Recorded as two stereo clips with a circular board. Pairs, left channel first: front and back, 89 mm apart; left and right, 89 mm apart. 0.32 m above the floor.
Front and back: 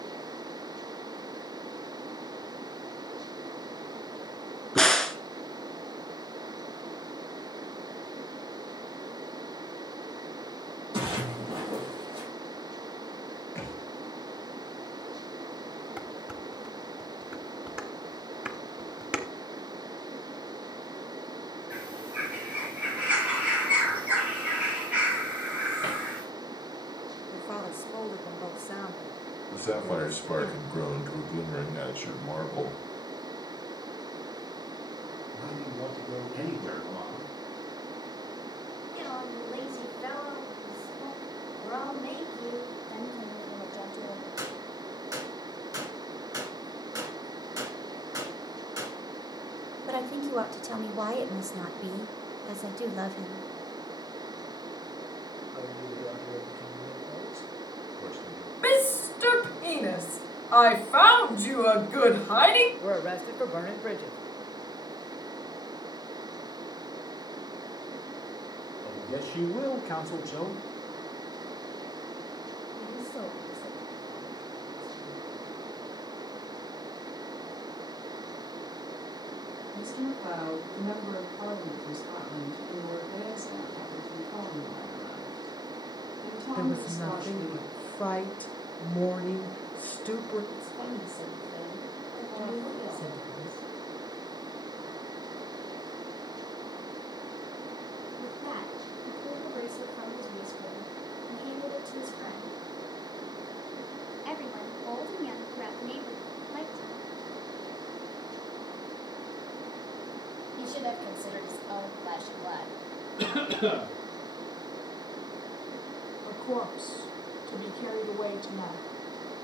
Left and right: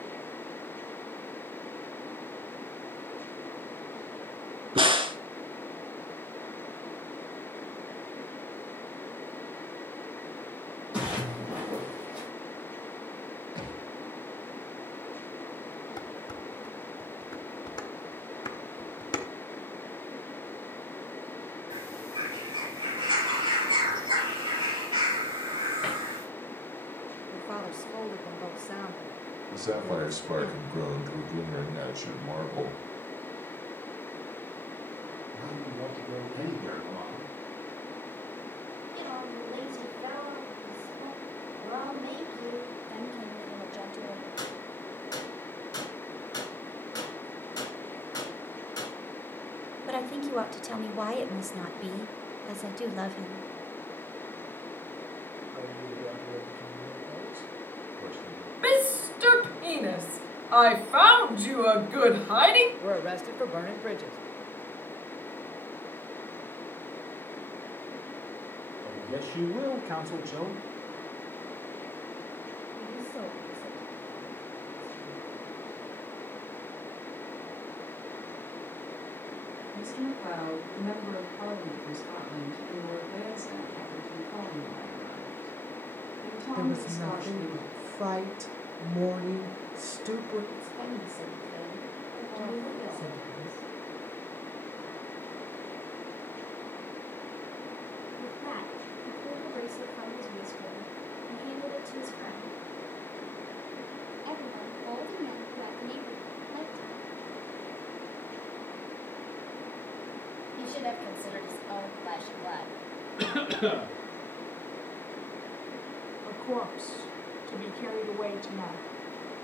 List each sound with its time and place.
4.8 s a crack: 85° right, 1.1 m
10.9 s a splash: 165° right, 5.5 m
13.6 s a thud: 60° right, 2.5 m
16.0 s dishes clattering: 105° left, 1.1 m
21.7 s a bird: 110° right, 6 m
25.8 s a cupboard door: 165° right, 5.5 m
27.3 s a woman speaking: 25° left, 1.1 m
29.5 s a man speaking: 60° right, 1.6 m
35.3 s a man speaking: 135° right, 3.5 m
38.9 s a woman speaking: 65° right, 5 m
42.9 s a woman speaking: straight ahead, 1.4 m
44.4 s a gunshot: 135° left, 1.9 m
49.9 s a woman speaking: straight behind, 1.1 m
55.5 s a man speaking: 145° right, 1.1 m
58.6 s a shout: 35° right, 1.2 m
62.8 s a man speaking: 10° left, 0.9 m
68.8 s a man speaking: 40° right, 2.5 m
72.8 s a woman speaking: 20° left, 1.3 m
79.7 s a woman speaking: 160° left, 6.5 m
86.5 s a woman speaking: 60° right, 1.0 m
90.5 s a woman speaking: 165° right, 7.5 m
92.1 s a woman speaking: 135° left, 1.9 m
98.2 s a woman speaking: 150° left, 4 m
104.2 s a woman speaking: 95° right, 2 m
110.6 s a woman speaking: 160° left, 1.7 m
113.2 s a cough: 175° right, 4 m
116.2 s a woman speaking: 15° left, 2.5 m